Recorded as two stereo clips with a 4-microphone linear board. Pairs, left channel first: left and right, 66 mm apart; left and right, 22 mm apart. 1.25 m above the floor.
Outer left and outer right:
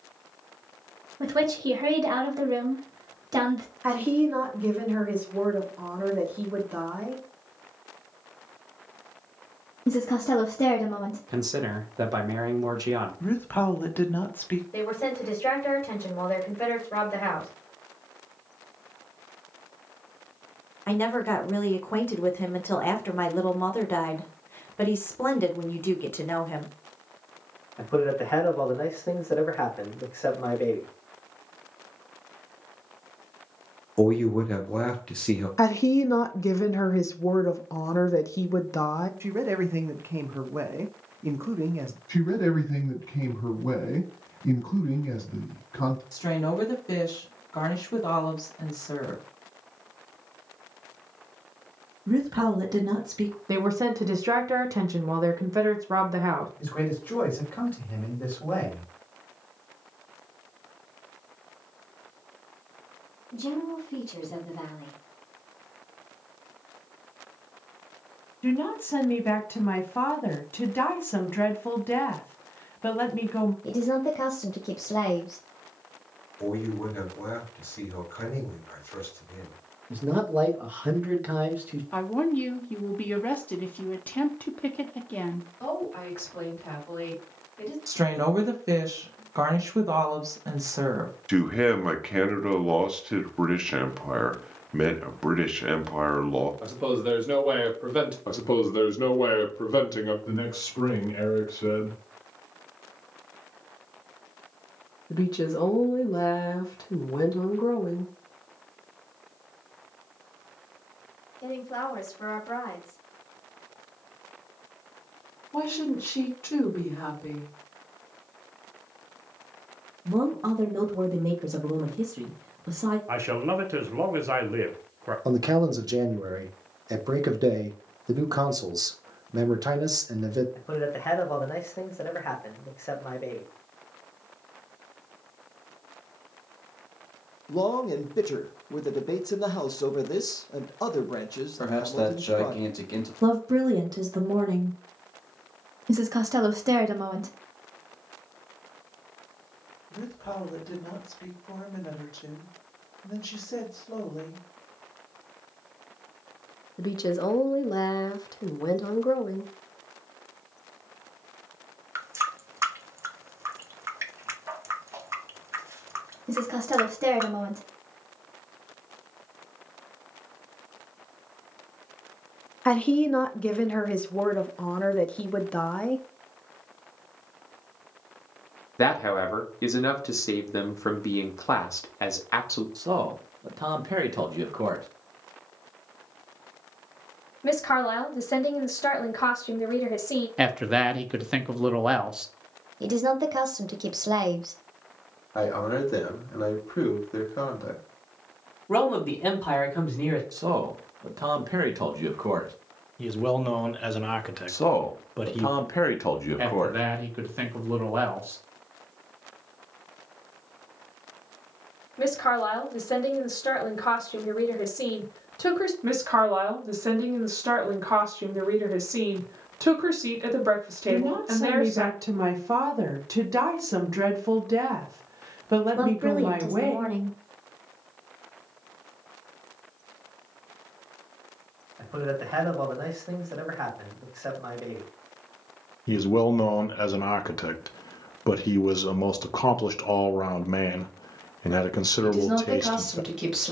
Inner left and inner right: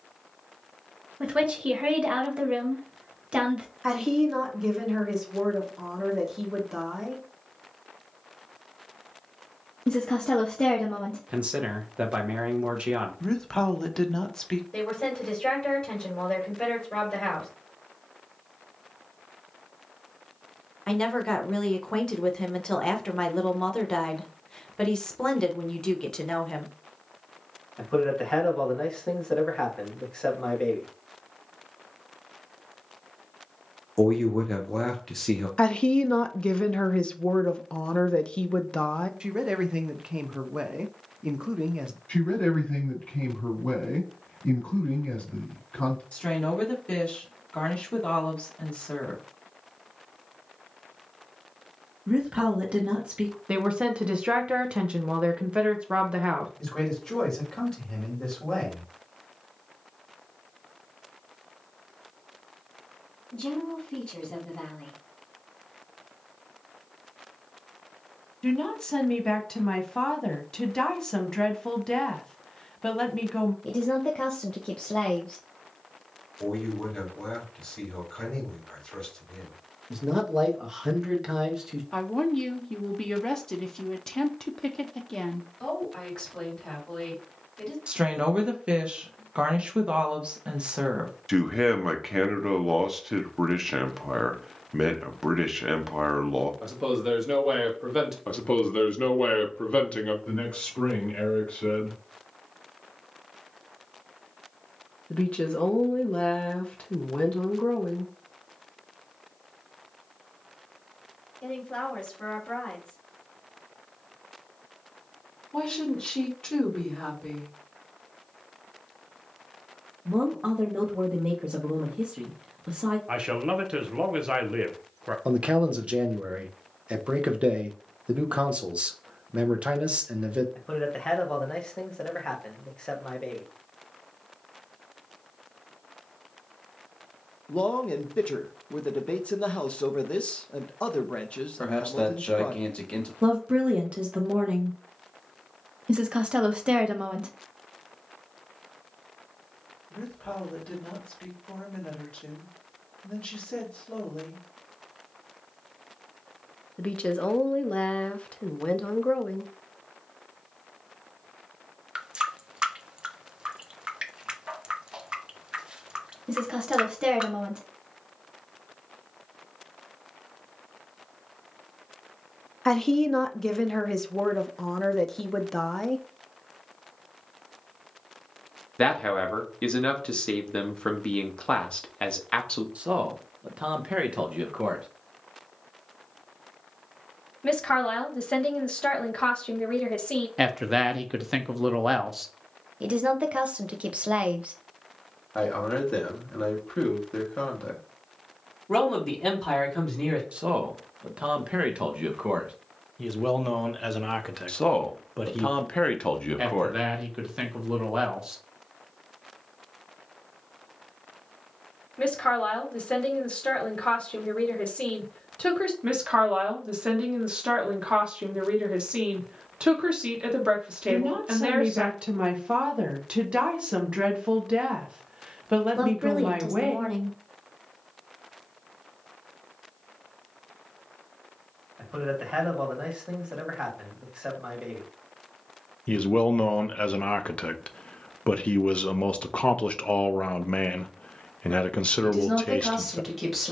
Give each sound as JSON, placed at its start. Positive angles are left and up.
{"t": 1.2, "sound": "a woman speaking", "side_deg": -70, "distance_m": 1.1}
{"t": 3.8, "sound": "a woman speaking", "side_deg": -30, "distance_m": 1.5}
{"t": 9.9, "sound": "a woman speaking", "side_deg": 55, "distance_m": 0.8}
{"t": 11.3, "sound": "a man speaking", "side_deg": -75, "distance_m": 1.0}
{"t": 13.2, "sound": "a woman speaking", "side_deg": 30, "distance_m": 0.7}
{"t": 14.7, "sound": "a woman speaking", "side_deg": 40, "distance_m": 3.0}
{"t": 20.9, "sound": "a woman speaking", "side_deg": 35, "distance_m": 0.8}
{"t": 27.8, "sound": "a man speaking", "side_deg": 35, "distance_m": 1.6}
{"t": 34.0, "sound": "a man speaking", "side_deg": 10, "distance_m": 0.5}
{"t": 35.6, "sound": "a woman speaking", "side_deg": 55, "distance_m": 0.5}
{"t": 39.2, "sound": "a man speaking", "side_deg": -40, "distance_m": 0.6}
{"t": 42.1, "sound": "a man speaking", "side_deg": 80, "distance_m": 3.0}
{"t": 46.1, "sound": "a woman speaking", "side_deg": 85, "distance_m": 1.2}
{"t": 52.1, "sound": "a woman speaking", "side_deg": -85, "distance_m": 1.1}
{"t": 53.5, "sound": "a woman speaking", "side_deg": -60, "distance_m": 0.6}
{"t": 56.6, "sound": "a man speaking", "side_deg": 30, "distance_m": 2.5}
{"t": 63.3, "sound": "a woman speaking", "side_deg": 55, "distance_m": 2.5}
{"t": 68.4, "sound": "a woman speaking", "side_deg": 35, "distance_m": 1.0}
{"t": 73.6, "sound": "a woman speaking", "side_deg": 55, "distance_m": 0.6}
{"t": 76.4, "sound": "a man speaking", "side_deg": 35, "distance_m": 3.0}
{"t": 79.9, "sound": "a man speaking", "side_deg": -25, "distance_m": 1.2}
{"t": 81.9, "sound": "a woman speaking", "side_deg": 25, "distance_m": 0.6}
{"t": 85.6, "sound": "a woman speaking", "side_deg": 35, "distance_m": 3.0}
{"t": 87.9, "sound": "a woman speaking", "side_deg": -55, "distance_m": 0.8}
{"t": 91.3, "sound": "a man speaking", "side_deg": -10, "distance_m": 0.7}
{"t": 96.6, "sound": "a man speaking", "side_deg": -20, "distance_m": 1.3}
{"t": 98.3, "sound": "a man speaking", "side_deg": 70, "distance_m": 0.7}
{"t": 100.2, "sound": "a man speaking", "side_deg": 75, "distance_m": 2.5}
{"t": 105.1, "sound": "a woman speaking", "side_deg": 75, "distance_m": 0.7}
{"t": 111.4, "sound": "a woman speaking", "side_deg": 70, "distance_m": 2.5}
{"t": 115.5, "sound": "a woman speaking", "side_deg": 40, "distance_m": 2.5}
{"t": 120.0, "sound": "a woman speaking", "side_deg": -60, "distance_m": 1.0}
{"t": 123.1, "sound": "a man speaking", "side_deg": -45, "distance_m": 0.9}
{"t": 125.2, "sound": "a man speaking", "side_deg": -70, "distance_m": 0.7}
{"t": 130.6, "sound": "a man speaking", "side_deg": 40, "distance_m": 1.2}
{"t": 137.5, "sound": "a man speaking", "side_deg": 70, "distance_m": 0.7}
{"t": 141.6, "sound": "a man speaking", "side_deg": 65, "distance_m": 1.2}
{"t": 143.2, "sound": "a woman speaking", "side_deg": -75, "distance_m": 0.9}
{"t": 145.9, "sound": "a woman speaking", "side_deg": -60, "distance_m": 0.8}
{"t": 149.9, "sound": "a woman speaking", "side_deg": 65, "distance_m": 2.0}
{"t": 156.8, "sound": "a woman speaking", "side_deg": 75, "distance_m": 0.6}
{"t": 161.9, "sound": "a running tap", "side_deg": -40, "distance_m": 0.5}
{"t": 166.3, "sound": "a woman speaking", "side_deg": -45, "distance_m": 1.0}
{"t": 172.7, "sound": "a woman speaking", "side_deg": 20, "distance_m": 0.5}
{"t": 178.8, "sound": "a man speaking", "side_deg": 50, "distance_m": 0.8}
{"t": 182.8, "sound": "a man speaking", "side_deg": -70, "distance_m": 0.8}
{"t": 187.4, "sound": "a woman speaking", "side_deg": 60, "distance_m": 1.0}
{"t": 190.4, "sound": "a man speaking", "side_deg": -10, "distance_m": 0.6}
{"t": 192.8, "sound": "a woman speaking", "side_deg": -80, "distance_m": 0.6}
{"t": 195.3, "sound": "a man speaking", "side_deg": 65, "distance_m": 1.1}
{"t": 198.7, "sound": "a man speaking", "side_deg": 30, "distance_m": 2.0}
{"t": 200.3, "sound": "a man speaking", "side_deg": -65, "distance_m": 0.8}
{"t": 203.0, "sound": "a man speaking", "side_deg": 5, "distance_m": 0.7}
{"t": 204.5, "sound": "a man speaking", "side_deg": 55, "distance_m": 0.6}
{"t": 206.4, "sound": "a man speaking", "side_deg": -40, "distance_m": 1.3}
{"t": 212.0, "sound": "a woman speaking", "side_deg": 80, "distance_m": 1.2}
{"t": 215.8, "sound": "a woman speaking", "side_deg": -55, "distance_m": 1.2}
{"t": 220.9, "sound": "a woman speaking", "side_deg": -60, "distance_m": 1.1}
{"t": 225.8, "sound": "a woman speaking", "side_deg": -25, "distance_m": 1.0}
{"t": 231.8, "sound": "a man speaking", "side_deg": -65, "distance_m": 1.9}
{"t": 235.9, "sound": "a man speaking", "side_deg": 70, "distance_m": 0.5}
{"t": 242.0, "sound": "a woman speaking", "side_deg": -10, "distance_m": 1.8}